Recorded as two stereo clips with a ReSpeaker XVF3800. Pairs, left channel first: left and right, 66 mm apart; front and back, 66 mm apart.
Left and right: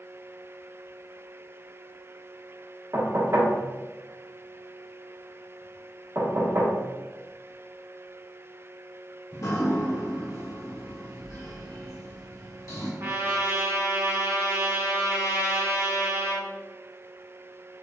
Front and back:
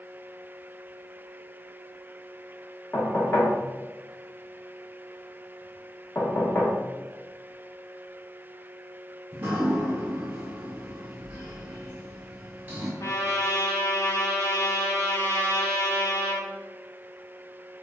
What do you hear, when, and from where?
2.9 s knocking: 55° right, 1.6 m
9.3 s dripping: 120° left, 1.7 m
13.0 s a trumpet: 45° right, 1.6 m